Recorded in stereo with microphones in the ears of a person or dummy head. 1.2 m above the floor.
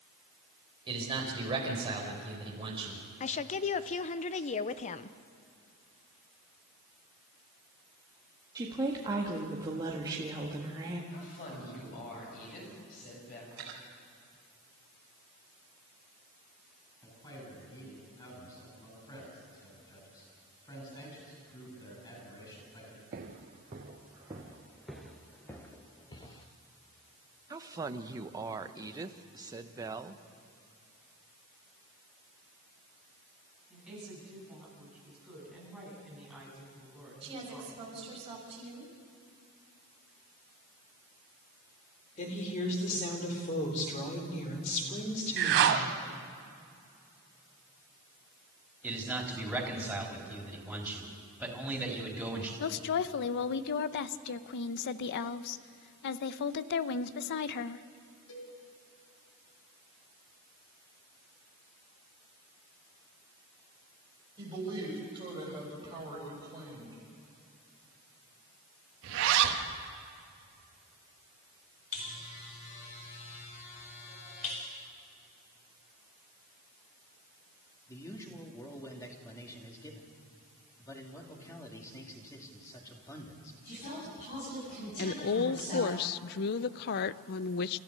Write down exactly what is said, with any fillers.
It is not to be reconciled with you that he wants you. I shall give you a few hundred a year with him. She played idly with the letter she held in her hand. How fun you are, Edith, said Beverly. A quieter meeting outcomes among friends, said Phelps. Friends anxious to prove their admiration by the How funny you are, Edith, said Belle. Asa did that which was good and right in the eyes of the Lord. She has exposed herself to you. Then he hears the sound of foes drawing near and springs to meet him. It is not to be reconciled with you that he wants you, but only that you would go and... Most joyfully will we do our best, dear queen, said the elves, as they folded their wings beside her. He believed Toda had the power it claimed. The usual whirlwind explanation is given, but in what locality snakes exist in such abundance? She felt a positive contempt. An old horse drew the cart on which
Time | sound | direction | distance
0.9 | a man speaking | 30° right (ahead or behind) | 5 m
3.2 | a woman speaking | 35° left (ahead or behind) | 0.7 m
8.6 | a woman speaking | 20° right (ahead or behind) | 1.7 m
11.1 | a woman speaking | 45° left (ahead or behind) | 7 m
13.5 | cutlery clinking | 60° right (ahead or behind) | 4 m
17.0 | a man speaking | 25° left (ahead or behind) | 8 m
23.1 | footsteps | 35° right (ahead or behind) | 1.4 m
27.5 | a woman speaking | 20° right (ahead or behind) | 0.9 m
33.7 | a woman speaking | 5° right (ahead or behind) | 8 m
37.2 | a woman speaking | 30° right (ahead or behind) | 6 m
42.2 | a woman speaking | 40° left (ahead or behind) | 4 m
45.4 | a whoosh | 55° right (ahead or behind) | 1.6 m
48.8 | a man speaking | 10° right (ahead or behind) | 3.5 m
52.6 | a woman speaking | 60° left (ahead or behind) | 0.7 m
58.3 | a cowbell | 75° left (ahead or behind) | 3 m
64.4 | a woman speaking | 25° right (ahead or behind) | 8 m
69.0 | a zipper | 70° right (ahead or behind) | 1.6 m
71.9 | a buzzer | 40° left (ahead or behind) | 4.5 m
77.9 | a man speaking | 15° left (ahead or behind) | 2.5 m
83.6 | a woman speaking | 50° left (ahead or behind) | 8 m
85.0 | a woman speaking | 55° left (ahead or behind) | 0.6 m